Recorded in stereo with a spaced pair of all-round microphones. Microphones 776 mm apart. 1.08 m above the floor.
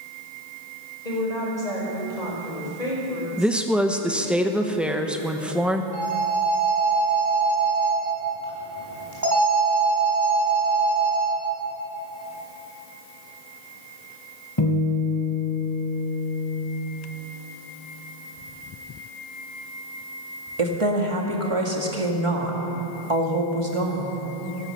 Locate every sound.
1.1 s a woman speaking: 60° left (ahead or behind), 5 m
3.4 s a woman speaking: centre (ahead or behind), 1.0 m
5.9 s a phone ringing: 75° right (ahead or behind), 5.5 m
14.6 s a guitar: 25° left (ahead or behind), 3 m
20.6 s a woman speaking: 40° right (ahead or behind), 2 m